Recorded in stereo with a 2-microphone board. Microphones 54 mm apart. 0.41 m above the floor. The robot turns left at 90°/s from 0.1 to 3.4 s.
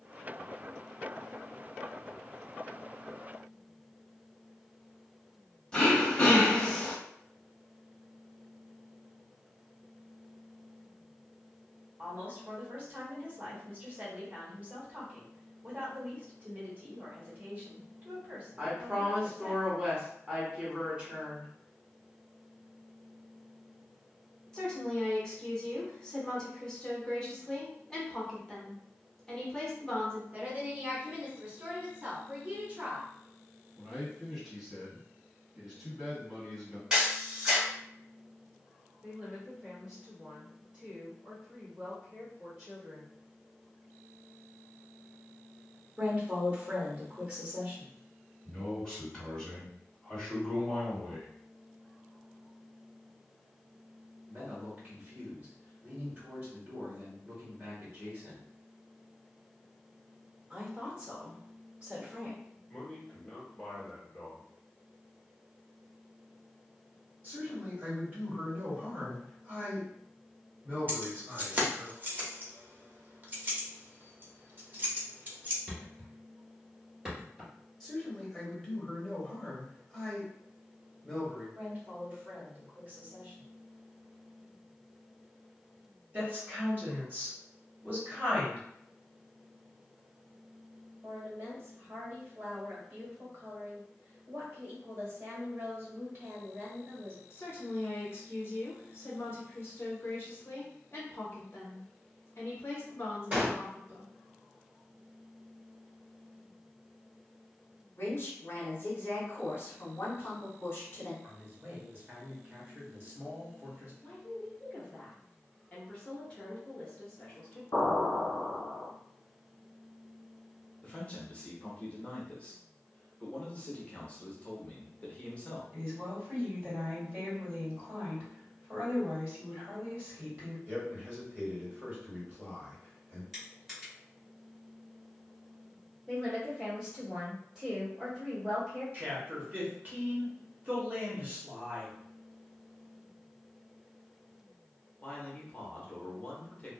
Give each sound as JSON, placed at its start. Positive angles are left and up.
{"t": 5.7, "sound": "throat clearing", "side_deg": 20, "distance_m": 0.8}
{"t": 12.0, "sound": "a woman speaking", "side_deg": -35, "distance_m": 1.5}
{"t": 18.6, "sound": "a woman speaking", "side_deg": -20, "distance_m": 0.8}
{"t": 24.5, "sound": "a woman speaking", "side_deg": 15, "distance_m": 0.9}
{"t": 30.3, "sound": "a woman speaking", "side_deg": -25, "distance_m": 0.8}
{"t": 33.8, "sound": "a man speaking", "side_deg": 0, "distance_m": 1.9}
{"t": 36.9, "sound": "a camera shutter", "side_deg": -15, "distance_m": 1.6}
{"t": 39.0, "sound": "a woman speaking", "side_deg": -15, "distance_m": 1.6}
{"t": 46.0, "sound": "a woman speaking", "side_deg": -20, "distance_m": 0.8}
{"t": 48.5, "sound": "a man speaking", "side_deg": 15, "distance_m": 1.7}
{"t": 54.3, "sound": "a man speaking", "side_deg": -30, "distance_m": 1.2}
{"t": 60.5, "sound": "a woman speaking", "side_deg": -25, "distance_m": 1.2}
{"t": 62.7, "sound": "a man speaking", "side_deg": 15, "distance_m": 1.3}
{"t": 67.2, "sound": "a man speaking", "side_deg": -35, "distance_m": 1.5}
{"t": 70.9, "sound": "keys jangling", "side_deg": -35, "distance_m": 0.7}
{"t": 75.7, "sound": "a thud", "side_deg": -10, "distance_m": 1.6}
{"t": 77.8, "sound": "a man speaking", "side_deg": 0, "distance_m": 0.8}
{"t": 81.5, "sound": "a woman speaking", "side_deg": -35, "distance_m": 1.1}
{"t": 86.1, "sound": "a woman speaking", "side_deg": -35, "distance_m": 1.9}
{"t": 91.0, "sound": "a woman speaking", "side_deg": -50, "distance_m": 1.3}
{"t": 97.3, "sound": "a woman speaking", "side_deg": 50, "distance_m": 1.3}
{"t": 103.3, "sound": "a gunshot", "side_deg": -30, "distance_m": 1.5}
{"t": 108.0, "sound": "a woman speaking", "side_deg": 50, "distance_m": 1.1}
{"t": 111.2, "sound": "a man speaking", "side_deg": -40, "distance_m": 1.0}
{"t": 114.0, "sound": "a woman speaking", "side_deg": 20, "distance_m": 0.8}
{"t": 117.7, "sound": "an explosion", "side_deg": 80, "distance_m": 0.9}
{"t": 120.8, "sound": "a man speaking", "side_deg": 25, "distance_m": 0.8}
{"t": 125.7, "sound": "a woman speaking", "side_deg": -35, "distance_m": 1.9}
{"t": 130.7, "sound": "a man speaking", "side_deg": -30, "distance_m": 1.8}
{"t": 133.3, "sound": "crushing", "side_deg": 0, "distance_m": 1.4}
{"t": 136.1, "sound": "a woman speaking", "side_deg": -10, "distance_m": 1.7}
{"t": 138.9, "sound": "a man speaking", "side_deg": -35, "distance_m": 1.0}
{"t": 145.0, "sound": "a man speaking", "side_deg": 30, "distance_m": 0.9}